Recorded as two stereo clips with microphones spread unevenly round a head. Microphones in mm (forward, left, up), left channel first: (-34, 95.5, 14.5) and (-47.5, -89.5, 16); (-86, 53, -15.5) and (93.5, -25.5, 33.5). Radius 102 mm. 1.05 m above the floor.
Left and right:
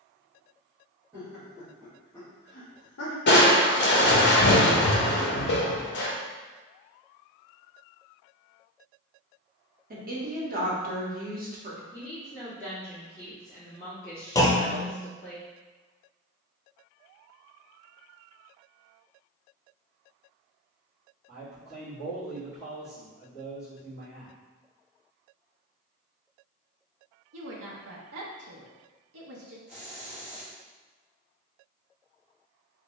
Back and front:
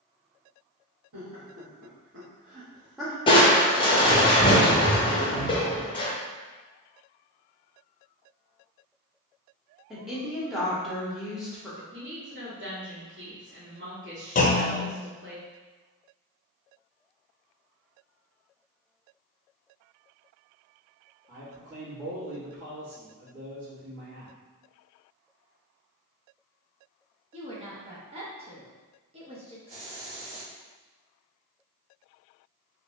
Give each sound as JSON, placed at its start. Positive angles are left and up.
{"t": 1.1, "sound": "laughter", "azimuth_deg": -15, "distance_m": 1.6}
{"t": 3.3, "sound": "crushing", "azimuth_deg": 85, "distance_m": 0.6}
{"t": 9.9, "sound": "a woman speaking", "azimuth_deg": -120, "distance_m": 1.0}
{"t": 11.9, "sound": "a woman speaking", "azimuth_deg": 5, "distance_m": 1.8}
{"t": 14.3, "sound": "a clunk", "azimuth_deg": 155, "distance_m": 0.6}
{"t": 21.3, "sound": "a man speaking", "azimuth_deg": 10, "distance_m": 1.6}
{"t": 27.3, "sound": "a woman speaking", "azimuth_deg": -90, "distance_m": 0.7}
{"t": 29.7, "sound": "a hiss", "azimuth_deg": -10, "distance_m": 1.3}